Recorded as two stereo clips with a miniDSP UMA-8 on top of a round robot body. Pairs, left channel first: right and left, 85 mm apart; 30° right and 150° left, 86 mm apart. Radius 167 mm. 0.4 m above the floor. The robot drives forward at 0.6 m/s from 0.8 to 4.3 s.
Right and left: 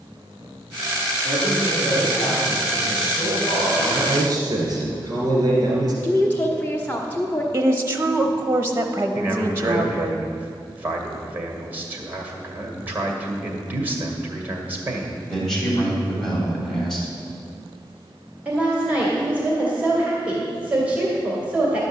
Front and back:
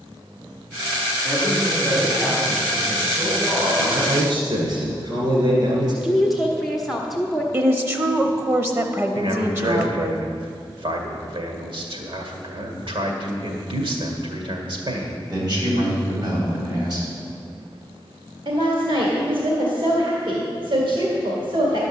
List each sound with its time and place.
1.2 s a man speaking: 105° right, 3.5 m; by 4.5 s 130° right, 4.5 m
3.8 s a man speaking: 125° left, 2 m; by 5.9 s 135° left, 2.5 m
6.0 s a woman speaking: 125° right, 1.3 m
7.5 s a woman speaking: 125° left, 1.0 m
9.2 s a man speaking: 160° left, 1.9 m
15.3 s a man speaking: 175° right, 3.5 m
18.4 s a woman speaking: 165° left, 2 m